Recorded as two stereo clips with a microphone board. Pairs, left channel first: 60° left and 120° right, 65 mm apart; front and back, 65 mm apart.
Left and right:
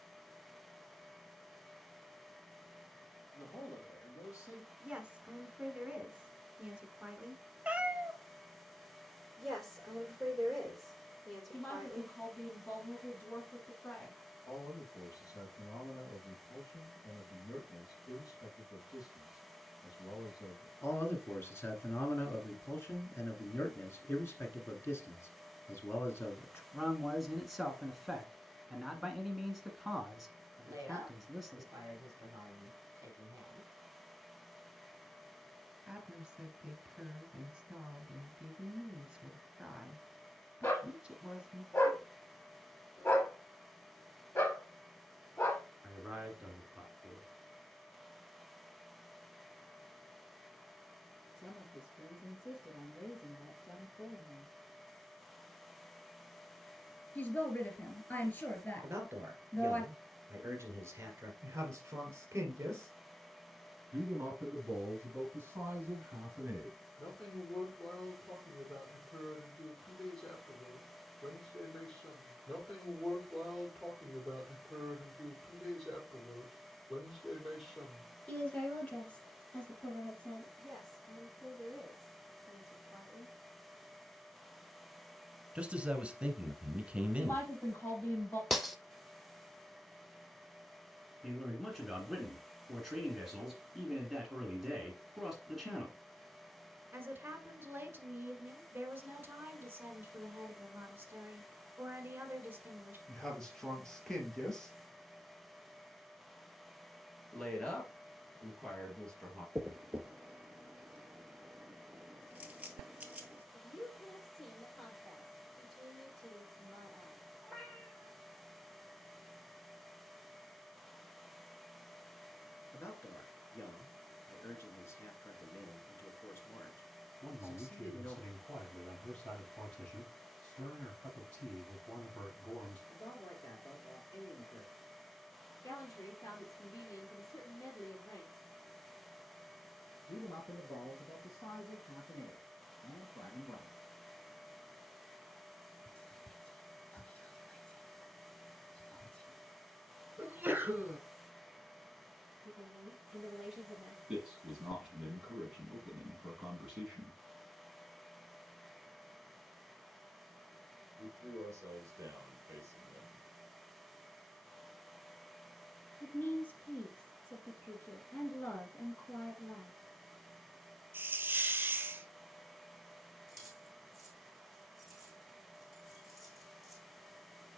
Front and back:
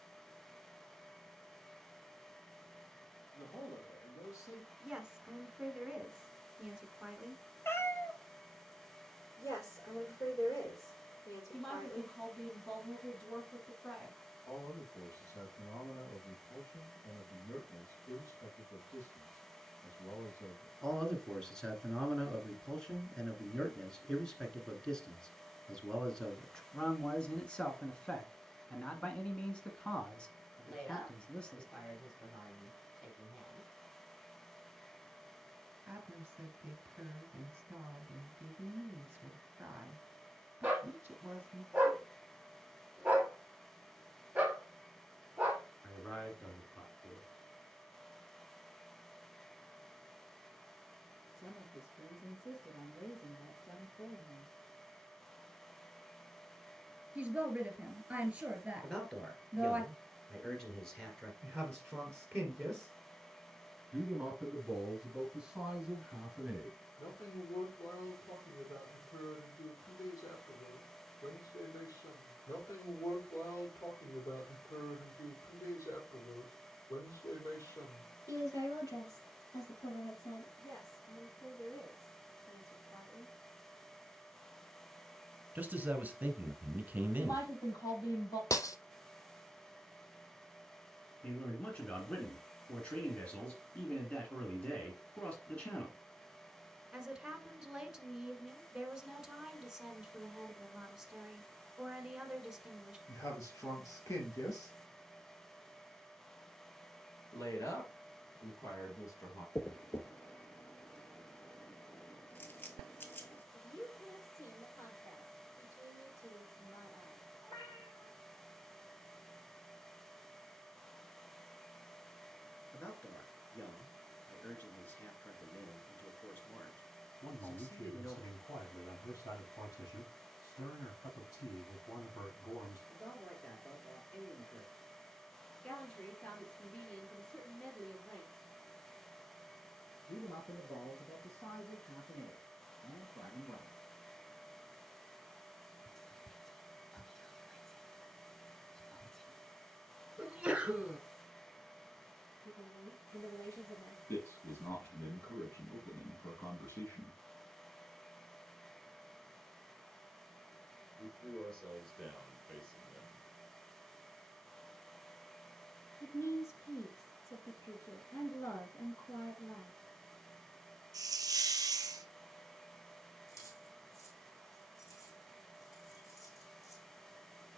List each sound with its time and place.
3.3 s a man speaking: 20° left, 3.5 m
4.8 s a woman speaking: 130° right, 1.1 m
7.7 s a cat meowing: 50° right, 0.6 m
9.4 s a woman speaking: 35° right, 4.5 m
11.5 s a woman speaking: 40° left, 1.7 m
14.4 s a man speaking: 35° left, 3.5 m
20.8 s a man speaking: 75° left, 1.4 m
26.7 s a man speaking: 35° right, 1.0 m
30.6 s a woman speaking: 85° right, 3 m
35.9 s a woman speaking: 170° left, 1.5 m
40.6 s a dog barking: 110° left, 1.7 m
45.8 s a man speaking: 40° right, 1.7 m
51.4 s a woman speaking: 25° left, 3 m
57.1 s a woman speaking: 115° left, 2.5 m
58.8 s a man speaking: 80° right, 2 m
61.4 s a man speaking: 80° right, 2.5 m
63.9 s a man speaking: 110° right, 1.8 m
67.0 s a man speaking: 20° right, 4 m
72.5 s a man speaking: 35° right, 4.5 m
78.3 s a woman speaking: 5° right, 3.5 m
80.6 s a woman speaking: 35° right, 4 m
85.5 s a man speaking: 170° right, 1.1 m
87.2 s a woman speaking: 5° left, 4 m
88.5 s breaking glass: 30° right, 0.6 m
91.2 s a man speaking: 30° right, 1.8 m
96.9 s a woman speaking: 110° right, 1.3 m
103.1 s a man speaking: 20° right, 3 m
107.3 s a woman speaking: 15° right, 2 m
109.5 s a dropped coin: 55° right, 0.9 m
113.5 s a woman speaking: 30° right, 4.5 m
117.4 s a cat meowing: 30° right, 3 m
122.7 s a man speaking: 50° left, 1.7 m
127.2 s a man speaking: 10° right, 4 m
132.9 s a man speaking: 75° left, 2 m
135.6 s a woman speaking: 65° left, 2 m
140.1 s a man speaking: 35° left, 2 m
145.8 s whispering: 70° left, 1.0 m
150.2 s a sneeze: 130° right, 1.3 m
152.4 s a woman speaking: 40° right, 3 m
154.1 s a man speaking: 40° right, 4.5 m
161.0 s a man speaking: 80° right, 2.5 m
166.0 s a woman speaking: 10° left, 1.9 m
170.9 s a hiss: 175° right, 0.6 m
173.3 s keys jangling: 30° right, 4.5 m